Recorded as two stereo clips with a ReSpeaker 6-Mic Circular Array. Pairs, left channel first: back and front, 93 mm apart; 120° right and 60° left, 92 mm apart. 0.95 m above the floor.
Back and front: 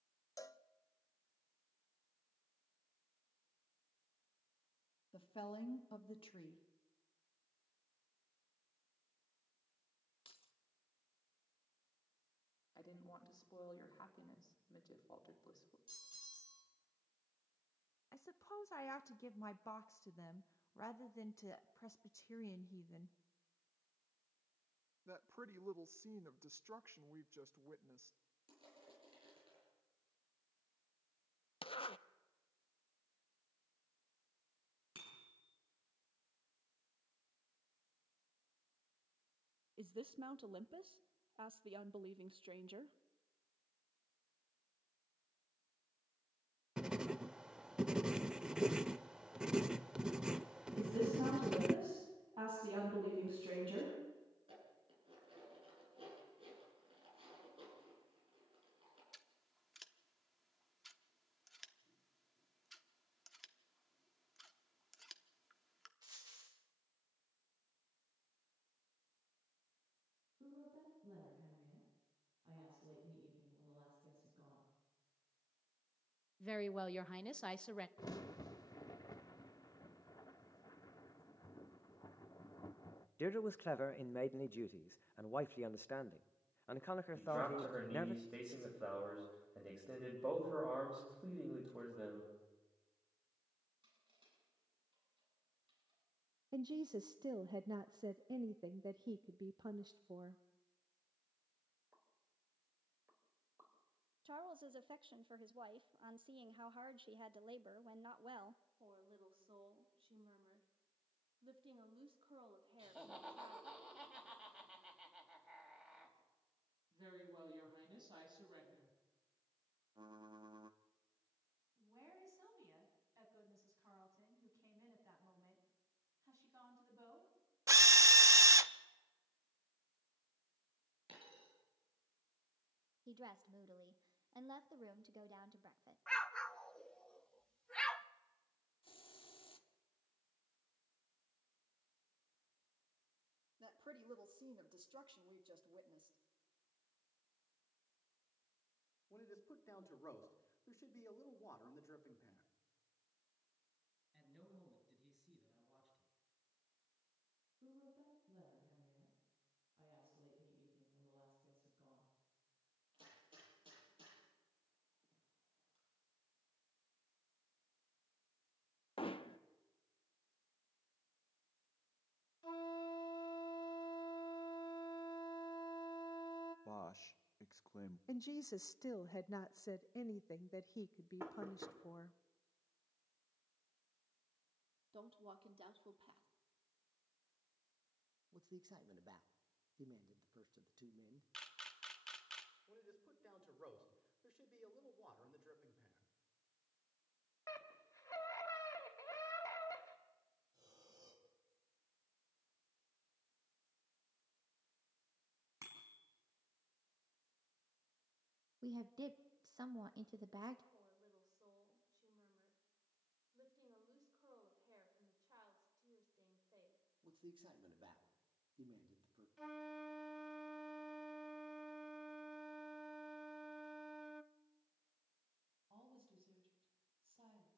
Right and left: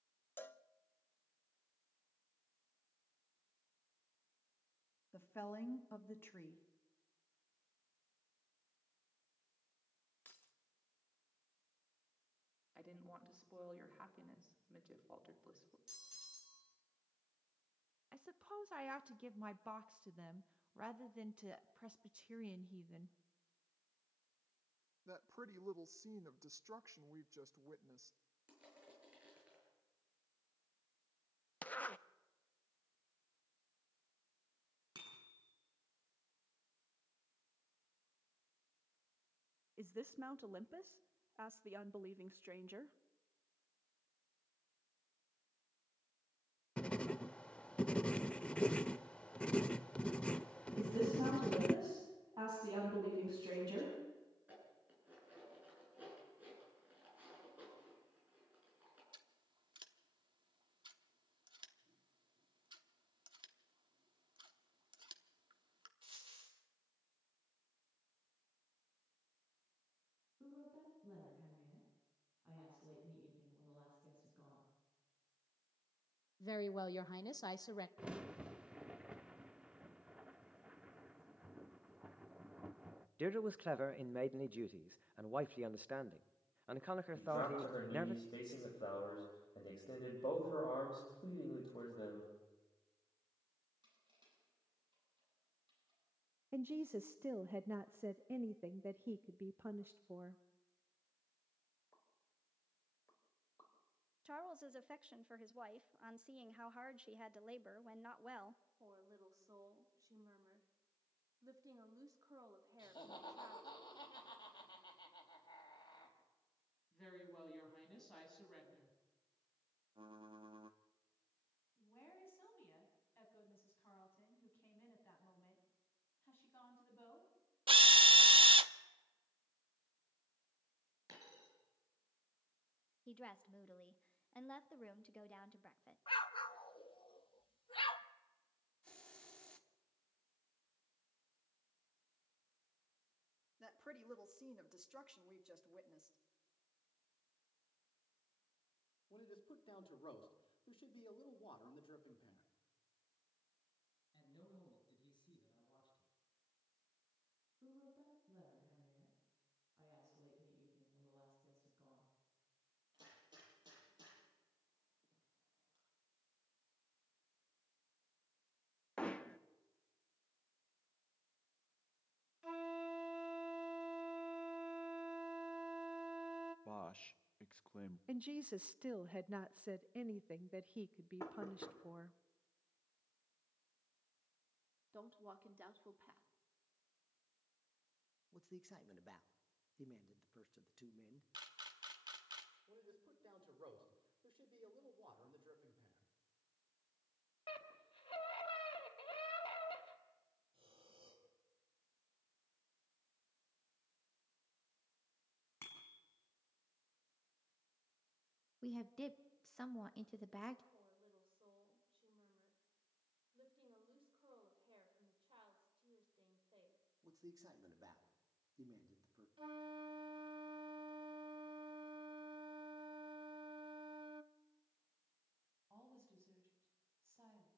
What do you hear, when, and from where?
0.4 s a cowbell: 170° right, 0.6 m
5.1 s a woman speaking: 175° left, 1.6 m
10.2 s keys jangling: 170° left, 1.5 m
12.8 s a woman speaking: 140° left, 2.5 m
15.9 s a bell: 25° right, 8 m
18.1 s a woman speaking: 135° left, 0.7 m
25.1 s a woman speaking: 40° left, 0.6 m
28.5 s crushing: 15° right, 7.5 m
31.6 s a zipper: 170° left, 0.5 m
35.0 s a bicycle bell: 20° left, 8.5 m
39.8 s a woman speaking: 5° right, 0.7 m
46.8 s writing: 65° right, 0.6 m
50.8 s a woman speaking: 15° left, 8 m
54.5 s dishes clattering: 10° right, 8.5 m
59.1 s scissors: 90° left, 1.1 m
66.0 s a dropped coin: 45° left, 4 m
70.4 s a woman speaking: 15° right, 9 m
76.4 s a woman speaking: 105° right, 0.8 m
78.0 s a crack: 140° left, 0.8 m
83.2 s a man speaking: 125° left, 0.6 m
87.2 s a man speaking: 85° right, 4.5 m
93.8 s crushing: 25° left, 10 m
96.5 s a woman speaking: 5° left, 0.6 m
101.9 s a pop: 60° right, 4.5 m
104.2 s a woman speaking: 20° right, 0.8 m
108.8 s a woman speaking: 10° left, 2 m
112.8 s laughter: 80° right, 4.5 m
116.9 s a woman speaking: 35° right, 8.5 m
120.0 s typing on a keyboard: 40° left, 1.2 m
121.8 s a woman speaking: 55° right, 8 m
127.7 s a drill: 55° left, 0.6 m
131.1 s a dropped coin: 10° left, 7.5 m
133.1 s a woman speaking: 45° right, 1.0 m
136.1 s an explosion: 100° right, 0.6 m
138.8 s a hiss: 160° left, 1.3 m
143.6 s a woman speaking: 20° right, 2.0 m
149.1 s a man speaking: 125° right, 2.5 m
154.1 s a man speaking: 85° right, 7 m
157.6 s a woman speaking: 5° left, 9.5 m
162.9 s a gunshot: 20° left, 10 m
169.0 s hammering: 165° left, 0.8 m
172.4 s a flute: 140° left, 1.0 m
176.7 s a man speaking: 175° left, 0.7 m
178.1 s a woman speaking: 135° left, 0.6 m
181.2 s knocking: 65° right, 2.5 m
184.9 s a woman speaking: 10° right, 1.7 m
188.3 s a man speaking: 25° right, 0.9 m
191.3 s a camera shutter: 95° left, 1.7 m
192.7 s a man speaking: 80° left, 3.5 m
197.5 s a scream: 125° right, 2.5 m
200.5 s breathing: 45° left, 3.5 m
205.6 s a bicycle bell: 55° right, 5.5 m
208.6 s a woman speaking: 35° right, 0.9 m
210.7 s a woman speaking: 45° left, 4.5 m
217.0 s a man speaking: 15° left, 2.5 m
219.4 s a flute: 90° left, 0.6 m
225.7 s a woman speaking: 5° right, 7 m